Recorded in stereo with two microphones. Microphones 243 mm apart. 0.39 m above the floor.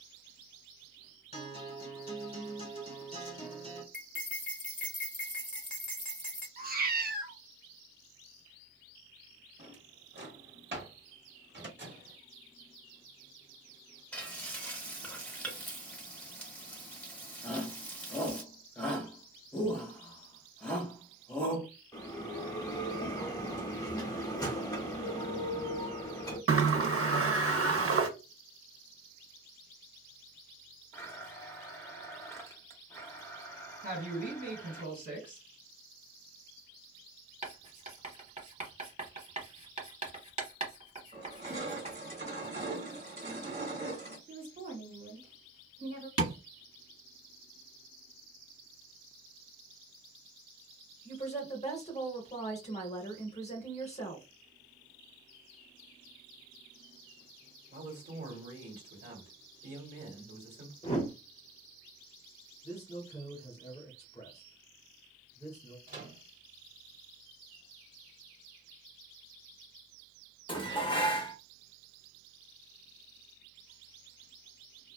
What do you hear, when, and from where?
1.3 s a guitar: 25° left (ahead or behind), 1.6 m
3.9 s cutlery clinking: 30° left (ahead or behind), 0.9 m
6.6 s a cat meowing: 40° right (ahead or behind), 0.6 m
9.6 s a drawer: 45° right (ahead or behind), 1.0 m
11.8 s a microwave: 50° right (ahead or behind), 1.3 m
14.1 s frying: 5° left (ahead or behind), 0.9 m
17.4 s a shout: 5° left (ahead or behind), 1.4 m
21.9 s a bell: 15° left (ahead or behind), 0.8 m
26.5 s a sliding door: 65° right (ahead or behind), 0.6 m
30.9 s a blender: 10° left (ahead or behind), 0.7 m
33.8 s a woman speaking: 35° right (ahead or behind), 1.9 m
37.4 s writing: 30° right (ahead or behind), 0.8 m
41.1 s crushing: 40° right (ahead or behind), 1.9 m
44.3 s a woman speaking: 40° right (ahead or behind), 1.8 m
46.2 s tapping: 85° right, 1.2 m
51.0 s a woman speaking: 25° left (ahead or behind), 0.9 m
57.7 s a man speaking: 45° right (ahead or behind), 1.4 m
60.8 s a whoosh: 25° left (ahead or behind), 1.4 m
62.6 s a man speaking: 25° left (ahead or behind), 1.2 m
65.9 s a microwave: 50° right (ahead or behind), 1.5 m
70.5 s dishes clattering: 20° left (ahead or behind), 0.6 m